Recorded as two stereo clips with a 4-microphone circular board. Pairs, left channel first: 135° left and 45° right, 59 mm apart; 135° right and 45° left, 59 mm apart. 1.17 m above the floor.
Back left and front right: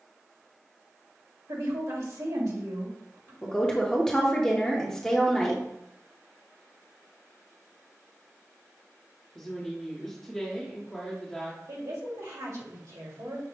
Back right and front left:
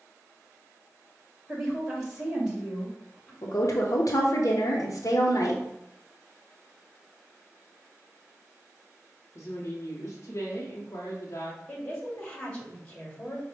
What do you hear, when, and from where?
1.5 s a woman speaking: 35° right, 1.9 m
3.4 s a woman speaking: 145° right, 0.7 m
9.3 s a woman speaking: 145° right, 0.8 m
11.7 s a woman speaking: 60° right, 1.9 m